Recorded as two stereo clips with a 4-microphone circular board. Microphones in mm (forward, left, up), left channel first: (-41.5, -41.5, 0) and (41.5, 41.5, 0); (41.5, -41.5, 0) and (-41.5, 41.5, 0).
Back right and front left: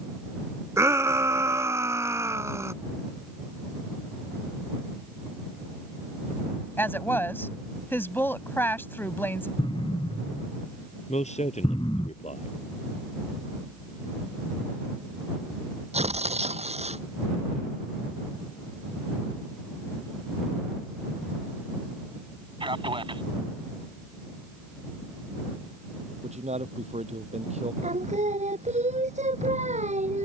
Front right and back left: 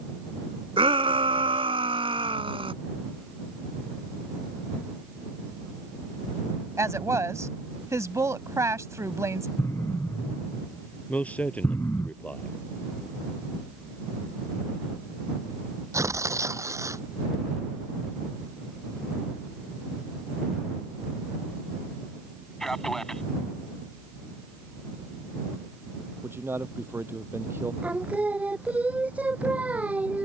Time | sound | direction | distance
0.8 | a shout | 105° left | ?
6.8 | a woman speaking | 170° left | ?
9.6 | an explosion | 110° right | ?
11.1 | a man speaking | 125° right | ?
15.9 | tearing paper | 70° left | ?
22.6 | a man speaking | 40° left | ?
26.2 | a man speaking | 65° left | ?
27.8 | singing | 55° left | ?